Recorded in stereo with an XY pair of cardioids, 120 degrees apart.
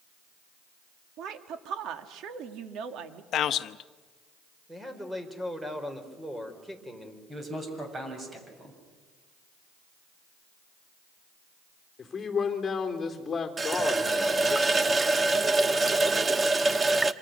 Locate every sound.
1.2 s a woman speaking: 70° right, 2 m
3.3 s a man speaking: 55° left, 0.9 m
4.7 s a man speaking: 10° right, 3.5 m
7.3 s a man speaking: 25° right, 7.5 m
12.0 s a man speaking: 25° left, 4 m
13.6 s a running tap: 25° right, 1.0 m